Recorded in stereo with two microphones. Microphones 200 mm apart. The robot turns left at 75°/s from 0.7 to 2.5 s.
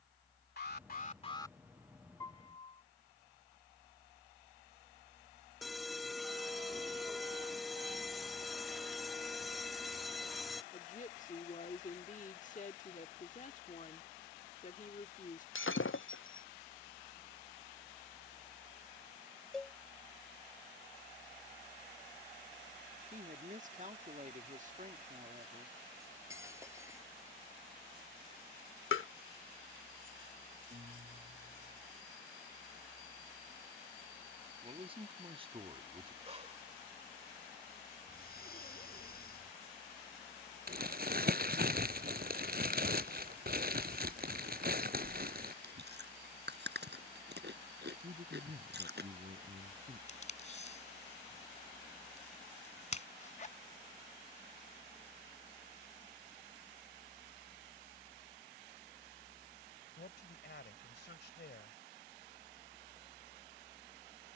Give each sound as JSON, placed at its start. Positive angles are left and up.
{"t": 0.6, "sound": "an alarm", "azimuth_deg": 80}
{"t": 2.2, "sound": "a piano", "side_deg": 15}
{"t": 5.6, "sound": "an alarm", "side_deg": 0}
{"t": 10.7, "sound": "a woman speaking", "side_deg": 40}
{"t": 15.6, "sound": "breaking glass", "side_deg": 85}
{"t": 19.5, "sound": "a cowbell", "side_deg": 5}
{"t": 23.1, "sound": "a woman speaking", "side_deg": -40}
{"t": 26.0, "sound": "cutlery clinking", "side_deg": -15}
{"t": 28.9, "sound": "tapping", "side_deg": 85}
{"t": 30.7, "sound": "a guitar", "side_deg": -35}
{"t": 34.6, "sound": "a man speaking", "side_deg": -25}
{"t": 36.2, "sound": "breathing", "side_deg": -30}
{"t": 38.1, "sound": "breathing", "side_deg": 50}
{"t": 40.7, "sound": "crumpling", "side_deg": -50}
{"t": 45.6, "sound": "chewing", "side_deg": -55}
{"t": 48.0, "sound": "a man speaking", "side_deg": -40}
{"t": 50.1, "sound": "tape being pulled", "side_deg": 35}
{"t": 53.2, "sound": "a zipper", "side_deg": 35}
{"t": 60.0, "sound": "a man speaking", "side_deg": 60}